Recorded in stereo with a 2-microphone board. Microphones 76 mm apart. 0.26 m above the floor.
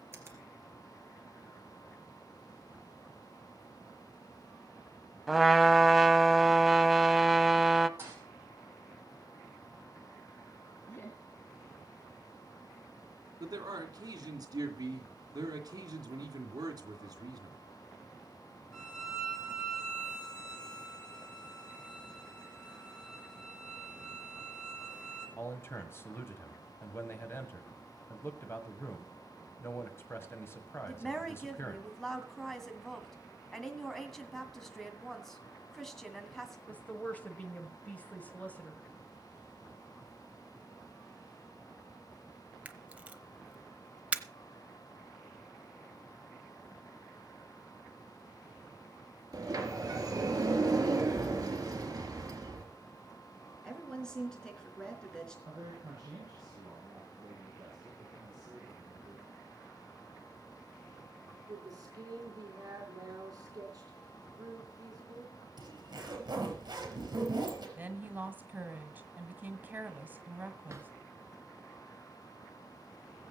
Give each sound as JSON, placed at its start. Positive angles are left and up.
{"t": 0.1, "sound": "a finger snap", "side_deg": -35, "distance_m": 3.0}
{"t": 5.3, "sound": "a trumpet", "side_deg": 0, "distance_m": 0.7}
{"t": 8.0, "sound": "a thud", "side_deg": -35, "distance_m": 6.0}
{"t": 10.9, "sound": "laughter", "side_deg": 35, "distance_m": 3.5}
{"t": 13.4, "sound": "a man speaking", "side_deg": -60, "distance_m": 2.5}
{"t": 18.7, "sound": "a violin", "side_deg": 55, "distance_m": 5.0}
{"t": 25.4, "sound": "a man speaking", "side_deg": 35, "distance_m": 1.8}
{"t": 30.9, "sound": "a woman speaking", "side_deg": 5, "distance_m": 2.0}
{"t": 36.7, "sound": "a woman speaking", "side_deg": 20, "distance_m": 1.6}
{"t": 42.6, "sound": "a camera shutter", "side_deg": -15, "distance_m": 0.9}
{"t": 49.3, "sound": "a sliding door", "side_deg": -50, "distance_m": 3.5}
{"t": 53.6, "sound": "a woman speaking", "side_deg": 10, "distance_m": 3.5}
{"t": 55.5, "sound": "a man speaking", "side_deg": -30, "distance_m": 7.0}
{"t": 61.5, "sound": "a woman speaking", "side_deg": -55, "distance_m": 3.5}
{"t": 65.6, "sound": "a zipper", "side_deg": -65, "distance_m": 4.5}
{"t": 67.8, "sound": "a woman speaking", "side_deg": -25, "distance_m": 1.6}
{"t": 70.7, "sound": "a drawer", "side_deg": -40, "distance_m": 1.6}